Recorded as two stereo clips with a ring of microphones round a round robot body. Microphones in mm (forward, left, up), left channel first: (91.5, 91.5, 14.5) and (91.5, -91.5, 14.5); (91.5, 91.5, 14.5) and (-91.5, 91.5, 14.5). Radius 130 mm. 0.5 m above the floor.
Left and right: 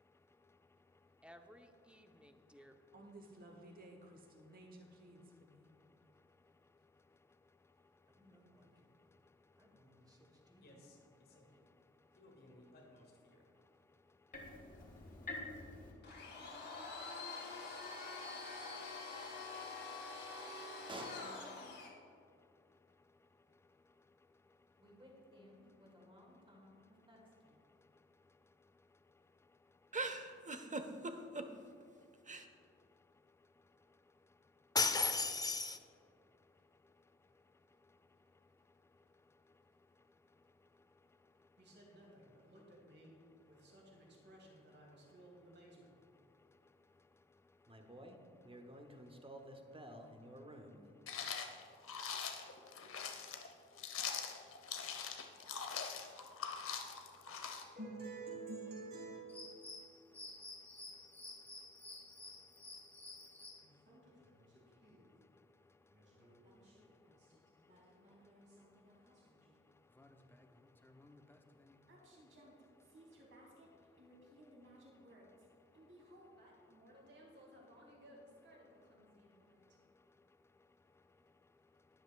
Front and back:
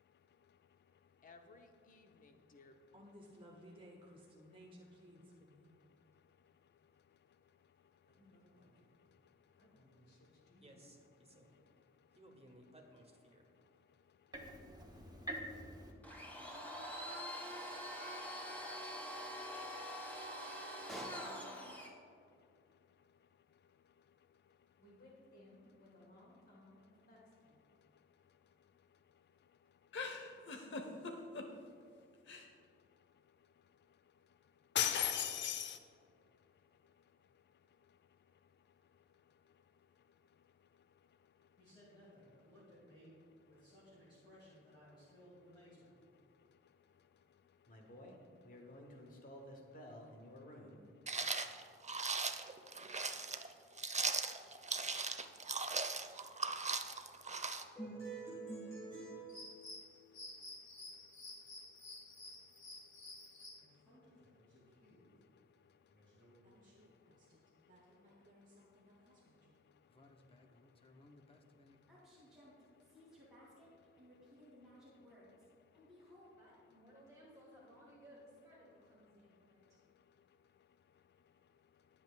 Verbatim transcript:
Every evening, dear. On this lovely day, Crystal, nature pleads with me. Yes, it's okay. He will be in the utmost fear. We whipped in with a long arm last night. He said nothing, looked at me with such an expression that I was filled with amazement. My boy, we are going to install this bell in your room. Vada's bag notes are among the best of any. Up she jumped, seized her basket, and repeated the magic words. And behold, that mortal damsels have long ago discarded the clumsy infant.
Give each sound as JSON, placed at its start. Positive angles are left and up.
{"t": 1.2, "sound": "a woman speaking", "azimuth_deg": -10, "distance_m": 0.8}
{"t": 2.9, "sound": "a woman speaking", "azimuth_deg": -120, "distance_m": 1.1}
{"t": 8.1, "sound": "a man speaking", "azimuth_deg": -20, "distance_m": 2.5}
{"t": 10.6, "sound": "a man speaking", "azimuth_deg": 125, "distance_m": 1.8}
{"t": 14.3, "sound": "ticking", "azimuth_deg": 115, "distance_m": 1.4}
{"t": 16.0, "sound": "a blender", "azimuth_deg": 80, "distance_m": 2.5}
{"t": 20.9, "sound": "a pop", "azimuth_deg": -90, "distance_m": 1.1}
{"t": 24.8, "sound": "a woman speaking", "azimuth_deg": -30, "distance_m": 2.5}
{"t": 29.9, "sound": "a giggle", "azimuth_deg": -40, "distance_m": 0.8}
{"t": 34.8, "sound": "breaking glass", "azimuth_deg": 20, "distance_m": 0.7}
{"t": 41.6, "sound": "a man speaking", "azimuth_deg": -75, "distance_m": 3.0}
{"t": 47.7, "sound": "a man speaking", "azimuth_deg": -35, "distance_m": 1.3}
{"t": 51.1, "sound": "chewing", "azimuth_deg": 125, "distance_m": 0.7}
{"t": 57.8, "sound": "a guitar", "azimuth_deg": -65, "distance_m": 4.5}
{"t": 59.3, "sound": "a bird", "azimuth_deg": 10, "distance_m": 2.5}
{"t": 63.6, "sound": "a man speaking", "azimuth_deg": -85, "distance_m": 3.5}
{"t": 66.4, "sound": "a woman speaking", "azimuth_deg": -140, "distance_m": 1.3}
{"t": 69.9, "sound": "a man speaking", "azimuth_deg": 20, "distance_m": 0.9}
{"t": 71.9, "sound": "a woman speaking", "azimuth_deg": -90, "distance_m": 3.5}
{"t": 76.4, "sound": "a woman speaking", "azimuth_deg": -105, "distance_m": 2.5}